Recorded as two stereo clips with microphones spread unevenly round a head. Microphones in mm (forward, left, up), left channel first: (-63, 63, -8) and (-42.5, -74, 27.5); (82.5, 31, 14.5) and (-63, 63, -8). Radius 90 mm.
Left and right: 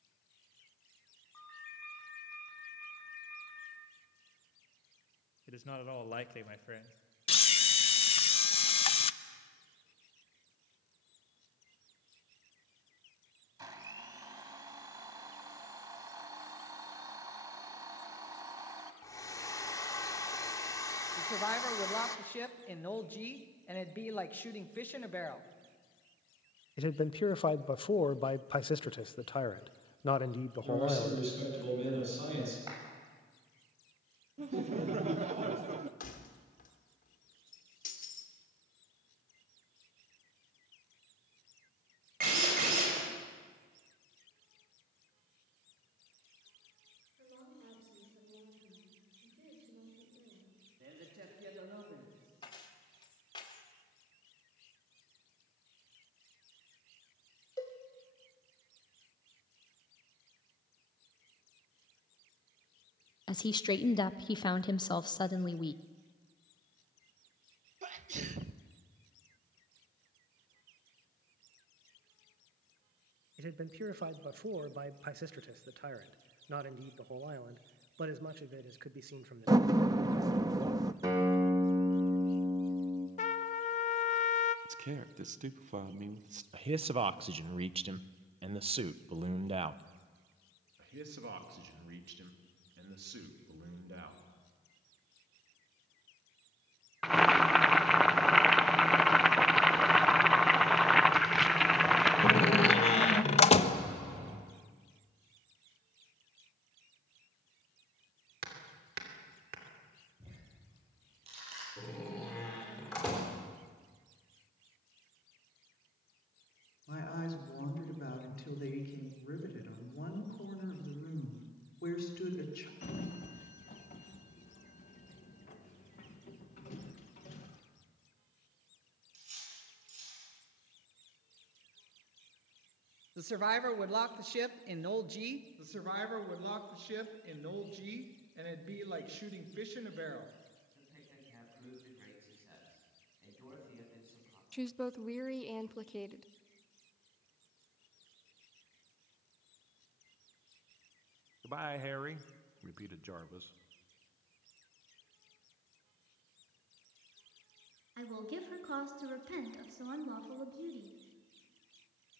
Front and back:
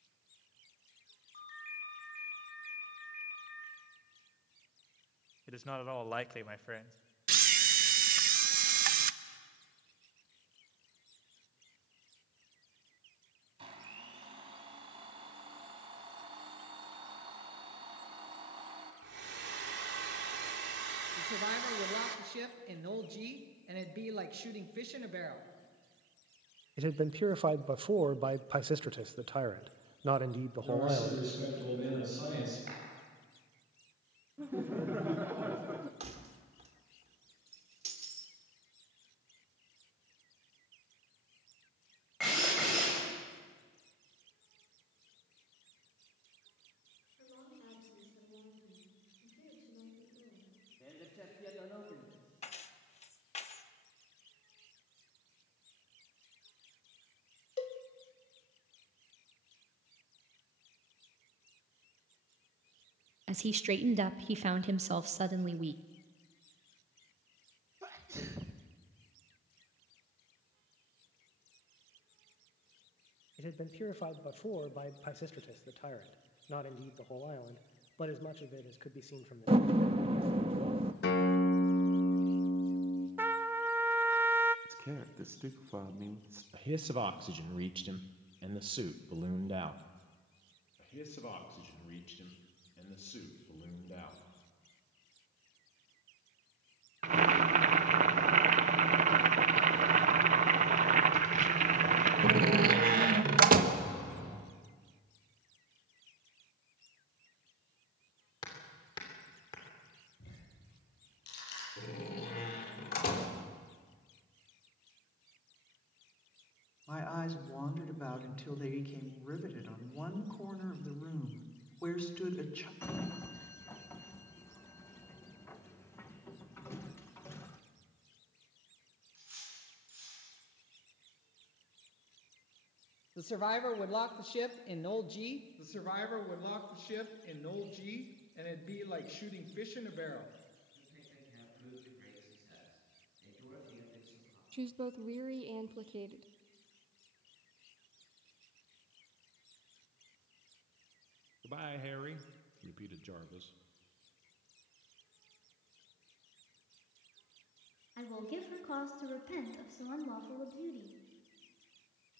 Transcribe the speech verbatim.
It is not at all likely, my friend. The survivor would lock the ship in Null G, and it'd be like shooting fish in a barrel. It had been purified before by Pisistratus the tyrant, not indeed the whole island. Respectable men of science. And the test yet unopened. As he straightened up, he found himself suddenly weak. It had been purified before by Pisistratus the tyrant, not indeed the whole island, but as much of it as could be seen from the... It's Carrot, that stupefied me. A hiss of oxygen reached him, and the suit ballooned out. A hiss of oxygen reached him, and the suit ballooned out. My eyes wandered about until they became riveted on one corner of the room, where stood a child. The survivor would lock the ship in Null G. The survivor would lock the ship in Null G, and it'd be like shooting fish in a barrel. The picnic had proved a great success, and Dorothy had been so calm. She was both weary and placated. Goodbye, Harry, repeated Jarvis. I will give her cause to repent of so unlawful a beauty.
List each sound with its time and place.
1.3 s a ringtone: 15° left, 8 m
5.5 s a man speaking: 75° left, 0.6 m
7.3 s a camera shutter: 150° left, 0.5 m
13.6 s a blender: 130° right, 1.8 m
19.0 s a hair dryer: 170° left, 1.9 m
21.2 s a woman speaking: 170° left, 1.6 m
26.8 s a man speaking: 125° left, 0.5 m
30.6 s a man speaking: 120° right, 9.5 m
32.7 s a clap: 145° right, 7.5 m
34.4 s laughter: 125° right, 0.9 m
36.0 s keys jangling: 125° left, 2.5 m
42.2 s a drill: 100° right, 7 m
47.2 s a woman speaking: 40° right, 5.5 m
50.8 s a man speaking: 95° right, 2.5 m
52.4 s keys jangling: 30° left, 1.3 m
57.6 s a cowbell: 20° left, 1.8 m
63.3 s a woman speaking: 140° left, 0.6 m
67.8 s a sneeze: 115° right, 0.8 m
73.4 s a man speaking: 70° right, 0.7 m
79.5 s a door slam: 130° right, 0.8 m
81.0 s a guitar: 5° right, 1.9 m
83.2 s a trumpet: 95° left, 0.8 m
84.7 s a man speaking: 120° right, 0.9 m
86.5 s a man speaking: 135° right, 0.8 m
90.8 s a man speaking: 70° right, 2 m
97.0 s boiling: straight behind, 0.8 m
102.2 s a door slam: 140° left, 1.2 m
108.4 s hammering: 80° right, 3 m
110.2 s ticking: 25° right, 9 m
111.8 s a door slam: 10° left, 3.5 m
116.9 s a woman speaking: 65° left, 3 m
122.8 s a sliding door: 65° left, 1.4 m
129.1 s cutlery clinking: 110° right, 8 m
133.2 s a woman speaking: 75° right, 0.8 m
135.6 s a woman speaking: 60° right, 1.4 m
140.8 s a man speaking: 155° right, 8 m
144.5 s a woman speaking: 170° left, 0.6 m
151.4 s a man speaking: 160° right, 0.7 m
158.0 s a woman speaking: 65° right, 2.5 m